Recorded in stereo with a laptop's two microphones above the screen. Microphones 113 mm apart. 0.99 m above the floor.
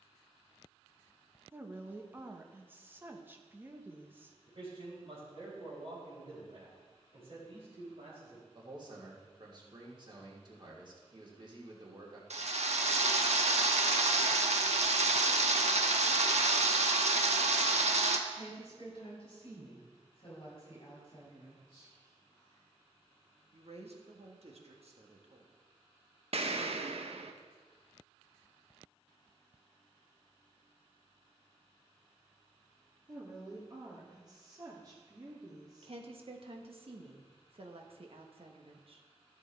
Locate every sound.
1.5 s a woman speaking: 20° right (ahead or behind), 0.8 m
4.5 s a man speaking: 55° right (ahead or behind), 4.5 m
8.6 s a man speaking: 45° right (ahead or behind), 3 m
12.3 s a drill: 75° right (ahead or behind), 0.9 m
18.3 s a woman speaking: 50° left (ahead or behind), 4.5 m
21.7 s whispering: 45° left (ahead or behind), 4.5 m
23.5 s a woman speaking: 65° right (ahead or behind), 1.4 m
26.3 s an explosion: 65° right (ahead or behind), 0.8 m
33.1 s a woman speaking: 35° right (ahead or behind), 2.5 m
35.8 s a woman speaking: 60° right (ahead or behind), 1.2 m